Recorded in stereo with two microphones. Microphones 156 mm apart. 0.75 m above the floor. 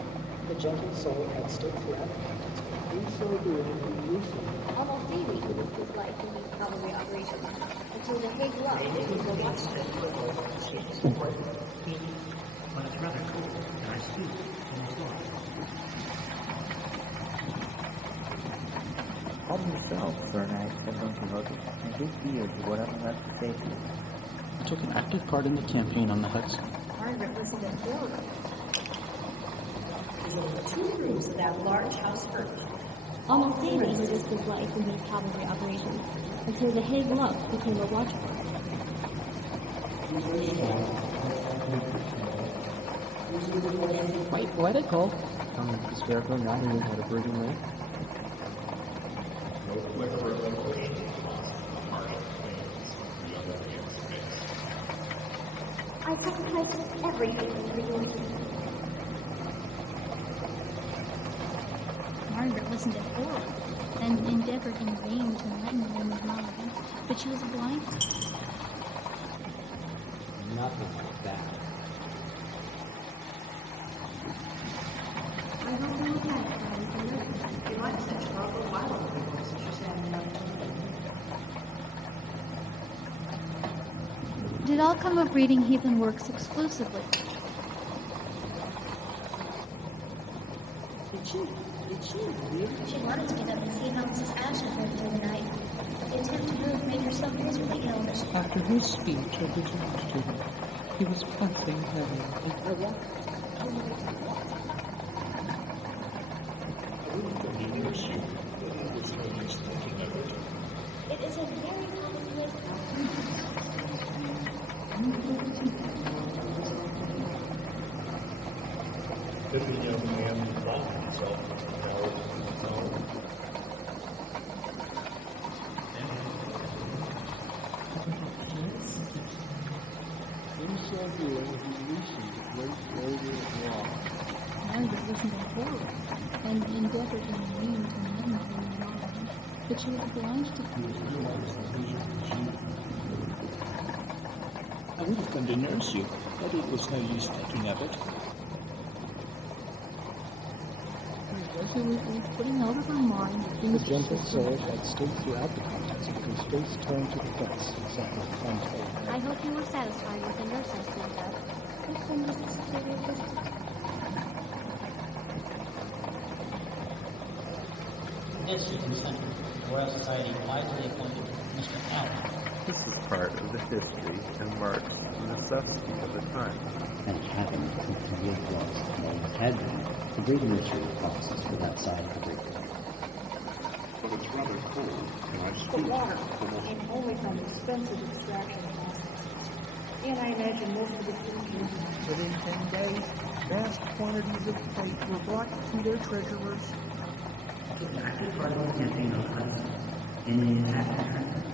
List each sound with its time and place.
0.5 s a man speaking: 35° left (ahead or behind), 3 m
2.9 s a man speaking: 30° left (ahead or behind), 2 m
4.8 s a woman speaking: 75° left (ahead or behind), 2.5 m
8.7 s a man speaking: 20° right (ahead or behind), 7.5 m
11.0 s breathing: 45° right (ahead or behind), 0.7 m
12.7 s a man speaking: 80° left, 6.5 m
19.5 s a man speaking: 15° right (ahead or behind), 0.9 m
24.6 s a man speaking: 30° left (ahead or behind), 0.6 m
26.9 s a woman speaking: 15° right (ahead or behind), 2.5 m
28.7 s crushing: 55° right (ahead or behind), 0.8 m
30.2 s a woman speaking: 70° right (ahead or behind), 2.5 m
33.3 s a woman speaking: 40° right (ahead or behind), 1.0 m
40.1 s a man speaking: 35° left (ahead or behind), 6 m
44.3 s a man speaking: 30° right (ahead or behind), 0.6 m
49.6 s a man speaking: 60° left (ahead or behind), 6 m
56.0 s a woman speaking: 10° left (ahead or behind), 3 m
62.3 s a woman speaking: 5° left (ahead or behind), 0.8 m
67.9 s a dropped coin: 60° left (ahead or behind), 1.9 m
70.4 s a man speaking: 40° left (ahead or behind), 1.6 m
75.6 s a woman speaking: 30° right (ahead or behind), 7 m
77.7 s a woman speaking: 5° right (ahead or behind), 8 m
84.6 s a woman speaking: 5° left (ahead or behind), 0.6 m
87.1 s a snare drum: 75° right (ahead or behind), 1.9 m
91.1 s a man speaking: 35° left (ahead or behind), 2 m
92.9 s a woman speaking: 65° left (ahead or behind), 4.5 m
98.3 s a woman speaking: 40° left (ahead or behind), 1.0 m
102.6 s a man speaking: 45° right (ahead or behind), 1.1 m
107.0 s a man speaking: 50° right (ahead or behind), 3 m
111.1 s a woman speaking: 40° left (ahead or behind), 3 m
112.6 s a woman speaking: 65° left (ahead or behind), 5.5 m
119.5 s a man speaking: 60° right (ahead or behind), 2.5 m
125.9 s a man speaking: 5° right (ahead or behind), 8.5 m
127.9 s a woman speaking: 80° left, 3.5 m
130.6 s a man speaking: 30° left (ahead or behind), 1.2 m
134.6 s a woman speaking: 30° right (ahead or behind), 1.1 m
140.7 s a man speaking: 40° left (ahead or behind), 4.5 m
145.0 s a man speaking: 40° left (ahead or behind), 1.2 m
151.3 s a woman speaking: 30° right (ahead or behind), 0.7 m
153.7 s a man speaking: 30° right (ahead or behind), 0.5 m
159.1 s a woman speaking: 5° right (ahead or behind), 1.1 m
161.9 s a woman speaking: 65° right (ahead or behind), 1.4 m
168.4 s a man speaking: 35° left (ahead or behind), 4.5 m
172.7 s a man speaking: 15° left (ahead or behind), 0.8 m
177.1 s a man speaking: 55° left (ahead or behind), 1.3 m
184.0 s a man speaking: 55° right (ahead or behind), 1.6 m
185.7 s a woman speaking: 60° left (ahead or behind), 2.0 m
192.1 s a man speaking: 25° right (ahead or behind), 0.8 m
197.7 s a man speaking: 15° left (ahead or behind), 9 m